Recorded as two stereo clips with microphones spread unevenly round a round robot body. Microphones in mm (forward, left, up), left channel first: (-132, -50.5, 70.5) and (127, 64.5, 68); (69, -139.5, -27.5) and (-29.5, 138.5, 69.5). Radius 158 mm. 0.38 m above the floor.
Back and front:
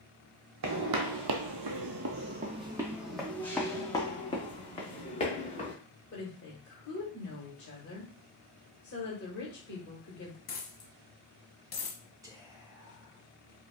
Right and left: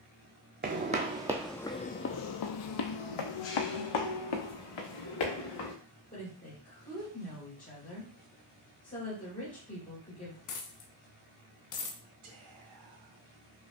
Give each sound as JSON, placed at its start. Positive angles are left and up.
{"t": 0.6, "sound": "footsteps", "azimuth_deg": 60, "distance_m": 0.9}
{"t": 6.1, "sound": "a woman speaking", "azimuth_deg": -120, "distance_m": 2.0}
{"t": 10.5, "sound": "a dropped coin", "azimuth_deg": -95, "distance_m": 1.2}
{"t": 12.2, "sound": "whispering", "azimuth_deg": 100, "distance_m": 1.9}